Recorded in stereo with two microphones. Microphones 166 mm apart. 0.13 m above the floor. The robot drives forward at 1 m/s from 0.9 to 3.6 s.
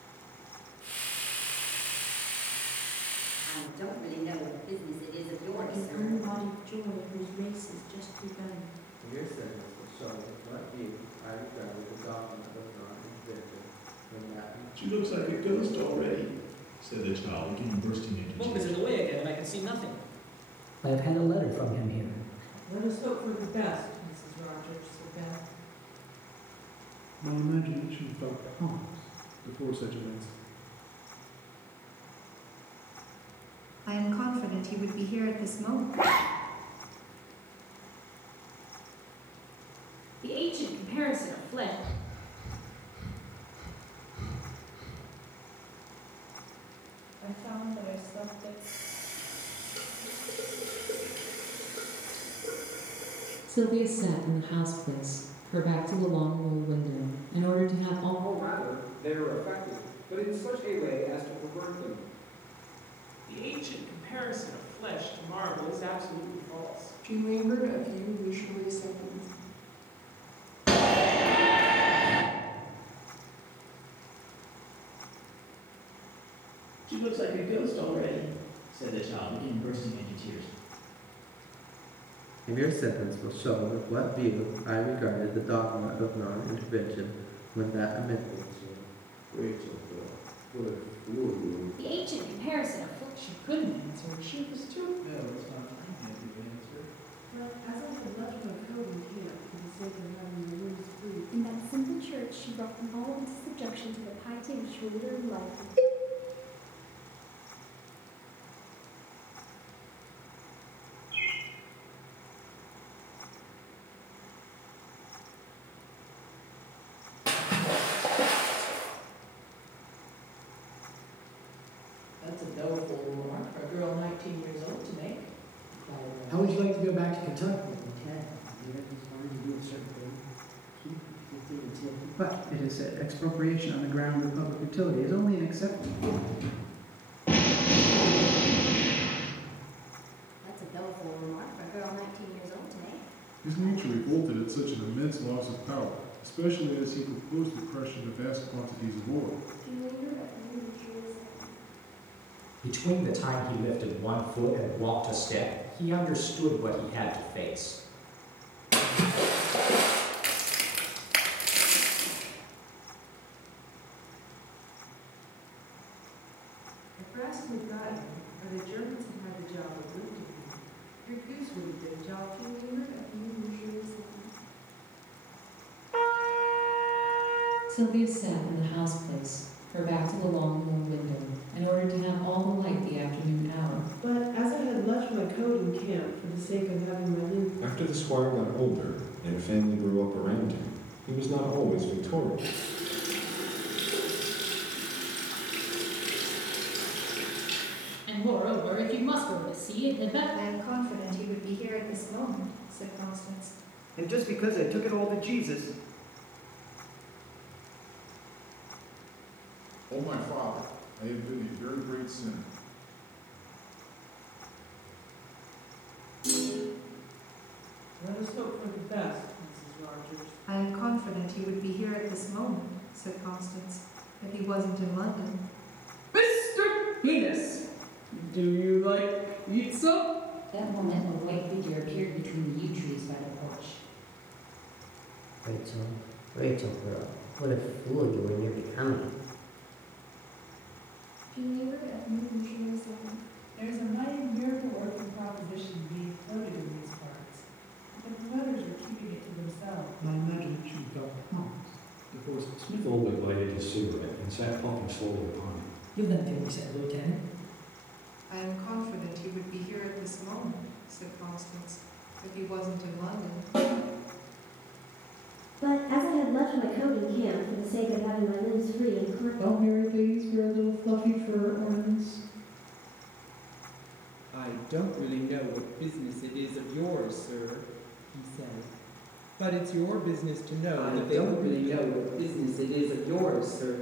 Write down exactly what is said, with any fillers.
I don't really know what business it is of yours, sir. An unembodied joy whose race has just begun. Your sentence will show that not you, I regard the document was not invented when that. She looks like a ghost already, said the child, again bursting into tears. Smoke is in the way again, and I can see nothing. I have had a letter from him here. Let us hope for the best, Missus Rogers, said Beth. My imagination felt pause before such events. I am confident he would be here at this moment. The ancient comparison of fled. I found that I slept it. Sylvia sat in the house place, her back to the long low window, in order to have all... Or rather, they are affected, but in such a way as to pervert them. The ancient comparison of flesh to marble is absolutely false. She lingered a few leisurely seconds. She looks like a ghost already, said the child, again bursting into tears. A mere sentence will show with what view I regarded the dogma of non-intervention when that amendment was Rachel thought, the ancient comparison of flesh. She couldn't answer. She was too. No, it's not time yet to answer. Well, as I had left my coat in camp for the sake of having the rooms free. In that simple church, she brought them all into subjection to the piety which will live life. That's a doleful remark for a girl nineteen years old to make. How would you like to go back to Kentucky? Ted, you reckon it's fine to do a certain thing? Keep fifteen until. But it is said expropriation on the ground of public utility is only an exception. That's a doleful remark for a girl nineteen years old to make. His nature revolted at such an immense loss of power, especially as he proposed the crushing of vast quantities of ore. Between the time he lifted one foot and walked a step, he understood what he had to face. If Rascal got him, or the Germans had had the job of lifting him, your goose would have been jockeying him a few usually seconds. Sylvia sat in the house place, her back to the long low window, in order to have all the light the afternoon hour. But as I had left my coat in camp for the sake of having my loop. After the squire got older, and a family grew up around him, he was not always victorious. And moreover, if you must go to sea, it had better. I am confident he would be here at this moment, said Constance. And just because I took it all to Jesus. Oh, my Father, I have been a very great sinner. Let us hope for the best, Missus Rogers. I am confident he would be here at this moment, said Constance, but he wasn't in London. Mister Penis, do you like pizza? That moment a white figure appeared between the yew trees by the porch. Rachel, Rachel, girl, what a fool you were near becoming. She lingered at noon usually seven. There is a mighty miracle working proposition being floated in these parts. The promoters are keeping it to themselves. My imagination felt pause before Smith Oldwick lighted his cigarette and sat puffing slowly upon it. You've done things, said Lieutenant. I am confident he would be here at this moment, said Constance, but he wasn't in London. But as I had left my coat in camp for the sake of having my limbs free and clear. Don't Mary ladies wear little fluffy fur ornaments? I don't really know what business it is of yours, sir, he said. But it's your business to know I that they don't really know what business it is of yours, sir.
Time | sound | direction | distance
3.5 | a woman speaking | 15° left (ahead or behind) | 1.8 m
5.6 | a woman speaking | 20° left (ahead or behind) | 2.0 m
9.0 | a man speaking | centre (ahead or behind) | 1.7 m
14.8 | a man speaking | 35° right (ahead or behind) | 2.5 m
18.4 | a man speaking | 5° left (ahead or behind) | 1.5 m
20.8 | a man speaking | 25° left (ahead or behind) | 1.1 m
22.7 | a woman speaking | 45° right (ahead or behind) | 2.0 m
27.2 | a man speaking | 30° right (ahead or behind) | 1.8 m
33.9 | a woman speaking | 20° right (ahead or behind) | 1.1 m
35.9 | a zipper | 15° left (ahead or behind) | 1.0 m
40.2 | a woman speaking | 15° left (ahead or behind) | 1.2 m
41.8 | breathing | 25° left (ahead or behind) | 1.7 m
47.2 | a woman speaking | 35° right (ahead or behind) | 2 m
48.6 | a running tap | 55° right (ahead or behind) | 2 m
53.5 | a woman speaking | 40° right (ahead or behind) | 1.5 m
58.2 | a man speaking | 10° right (ahead or behind) | 3 m
63.3 | a woman speaking | 20° left (ahead or behind) | 1.5 m
67.0 | a woman speaking | 15° left (ahead or behind) | 1.6 m
70.7 | a shout | 5° left (ahead or behind) | 1.3 m
76.9 | a man speaking | 20° right (ahead or behind) | 1.9 m
82.5 | a man speaking | 10° right (ahead or behind) | 1.5 m
88.3 | a woman speaking | 10° right (ahead or behind) | 1.9 m
91.8 | a woman speaking | 25° right (ahead or behind) | 3 m
93.2 | a woman speaking | 35° right (ahead or behind) | 2 m
95.0 | a man speaking | 40° right (ahead or behind) | 3 m
97.3 | a woman speaking | 30° right (ahead or behind) | 1.9 m
101.3 | a woman speaking | 15° right (ahead or behind) | 2.0 m
105.8 | a cowbell | 55° right (ahead or behind) | 1.7 m
111.1 | a bird | 20° right (ahead or behind) | 1.3 m
117.3 | a splash | 15° left (ahead or behind) | 3 m
122.2 | a woman speaking | centre (ahead or behind) | 2 m
126.3 | a man speaking | 5° right (ahead or behind) | 1.5 m
127.7 | a man speaking | 20° right (ahead or behind) | 3 m
132.2 | a man speaking | 15° right (ahead or behind) | 1.3 m
135.8 | a drawer | 30° left (ahead or behind) | 1.3 m
137.3 | an explosion | 10° left (ahead or behind) | 0.6 m
140.4 | a woman speaking | 20° left (ahead or behind) | 1.2 m
143.4 | a man speaking | 15° right (ahead or behind) | 1.1 m
149.6 | a woman speaking | 25° right (ahead or behind) | 3 m
152.6 | a man speaking | 25° left (ahead or behind) | 1.5 m
158.7 | a splash | 50° right (ahead or behind) | 1.9 m
160.1 | a crack | 5° right (ahead or behind) | 1.4 m
167.0 | a woman speaking | 20° left (ahead or behind) | 1.5 m
172.3 | a woman speaking | 25° left (ahead or behind) | 1.6 m
175.9 | a trumpet | centre (ahead or behind) | 0.8 m
177.7 | a woman speaking | 55° right (ahead or behind) | 2.0 m
184.0 | a woman speaking | 40° right (ahead or behind) | 2 m
187.6 | a man speaking | 45° right (ahead or behind) | 2.0 m
192.4 | a running tap | 50° right (ahead or behind) | 1.9 m
198.1 | a woman speaking | 35° right (ahead or behind) | 1.6 m
200.3 | a woman speaking | 40° right (ahead or behind) | 1.5 m
204.0 | a man speaking | 10° left (ahead or behind) | 1.2 m
209.9 | a man speaking | 25° right (ahead or behind) | 1.4 m
216.2 | a clunk | 5° right (ahead or behind) | 1.3 m
218.0 | a woman speaking | 30° right (ahead or behind) | 2.5 m
220.5 | a woman speaking | 15° left (ahead or behind) | 1.4 m
226.1 | a shout | 20° right (ahead or behind) | 1.2 m
230.5 | a woman speaking | 40° right (ahead or behind) | 2.5 m
235.4 | a woman speaking | 30° left (ahead or behind) | 1.1 m
241.3 | a woman speaking | 25° right (ahead or behind) | 1.7 m
243.6 | a woman speaking | 40° right (ahead or behind) | 3 m
250.0 | a man speaking | 55° right (ahead or behind) | 1.8 m
252.6 | a man speaking | 30° right (ahead or behind) | 3 m
256.0 | a man speaking | 30° right (ahead or behind) | 1.9 m
258.3 | a woman speaking | 25° left (ahead or behind) | 1.5 m
263.5 | a snare drum | centre (ahead or behind) | 2.5 m
265.6 | a woman speaking | 15° left (ahead or behind) | 2.5 m
269.4 | a woman speaking | 50° right (ahead or behind) | 2.0 m
274.3 | a woman speaking | 45° right (ahead or behind) | 1.5 m
280.8 | a woman speaking | 20° right (ahead or behind) | 1.1 m